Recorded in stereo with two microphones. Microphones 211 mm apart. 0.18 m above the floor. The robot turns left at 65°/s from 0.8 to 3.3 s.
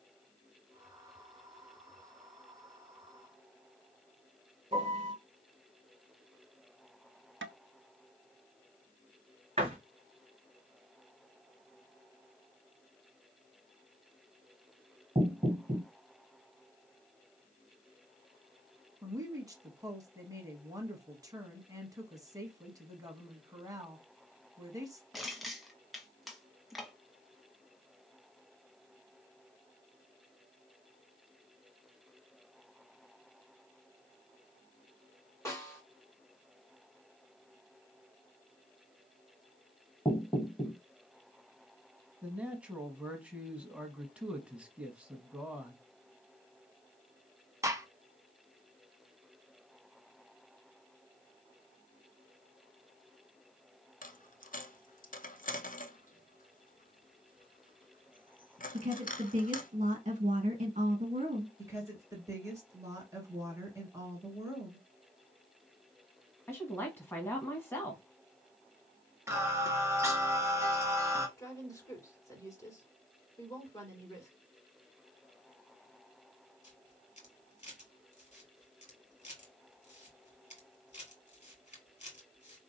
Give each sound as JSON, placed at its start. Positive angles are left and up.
{"t": 4.7, "sound": "a piano", "side_deg": -30, "distance_m": 2.0}
{"t": 7.4, "sound": "tapping", "side_deg": -70, "distance_m": 0.5}
{"t": 9.6, "sound": "a door slam", "side_deg": -30, "distance_m": 2.0}
{"t": 15.2, "sound": "knocking", "side_deg": -25, "distance_m": 2.5}
{"t": 19.0, "sound": "a woman speaking", "side_deg": -15, "distance_m": 1.2}
{"t": 25.1, "sound": "crushing", "side_deg": 0, "distance_m": 1.4}
{"t": 35.5, "sound": "a snare drum", "side_deg": 15, "distance_m": 2.5}
{"t": 40.0, "sound": "knocking", "side_deg": 10, "distance_m": 1.4}
{"t": 42.2, "sound": "a man speaking", "side_deg": -5, "distance_m": 1.0}
{"t": 47.6, "sound": "a gunshot", "side_deg": -15, "distance_m": 0.9}
{"t": 54.0, "sound": "a dropped coin", "side_deg": 40, "distance_m": 0.6}
{"t": 58.7, "sound": "a woman speaking", "side_deg": -35, "distance_m": 1.9}
{"t": 61.6, "sound": "a woman speaking", "side_deg": -15, "distance_m": 2.5}
{"t": 66.5, "sound": "a woman speaking", "side_deg": 10, "distance_m": 1.2}
{"t": 69.3, "sound": "singing", "side_deg": -15, "distance_m": 1.3}
{"t": 71.4, "sound": "a woman speaking", "side_deg": 15, "distance_m": 2.5}
{"t": 76.6, "sound": "a camera shutter", "side_deg": 35, "distance_m": 2.0}